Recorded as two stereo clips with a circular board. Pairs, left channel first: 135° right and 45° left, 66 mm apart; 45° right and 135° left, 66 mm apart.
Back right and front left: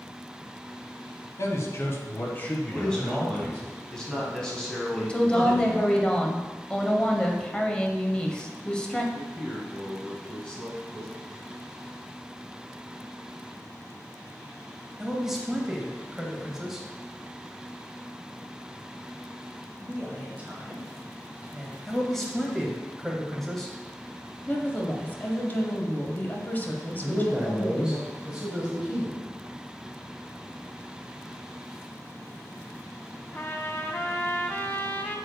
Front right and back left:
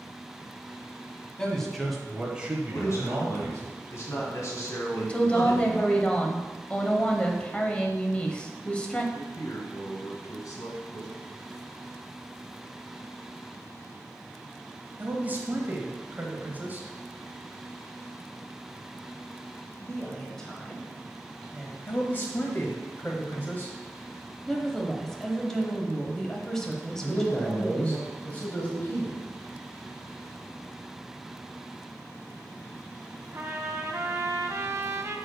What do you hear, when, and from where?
1.4 s a man speaking: 125° right, 1.4 m; by 3.7 s 125° left, 1.2 m
2.7 s a man speaking: 60° right, 2 m
5.1 s a woman speaking: 85° right, 0.9 m
9.1 s a man speaking: 60° right, 2 m
15.0 s a man speaking: 125° left, 1.2 m
19.8 s a woman speaking: 25° left, 1.5 m
21.9 s a man speaking: 55° right, 1.1 m
24.5 s a woman speaking: 120° right, 1.1 m
27.0 s a man speaking: 15° right, 1.4 m
33.3 s a trumpet: 170° left, 0.8 m